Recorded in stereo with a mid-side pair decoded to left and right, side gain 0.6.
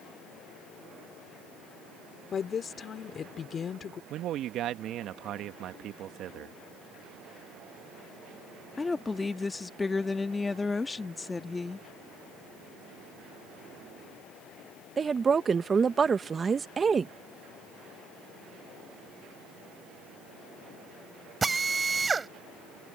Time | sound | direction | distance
2.3 | a woman speaking | 35° left | ?
4.1 | a man speaking | 60° right | ?
8.8 | a woman speaking | 20° left | ?
15.0 | a woman speaking | 30° right | ?
21.4 | a drill | 20° right | ?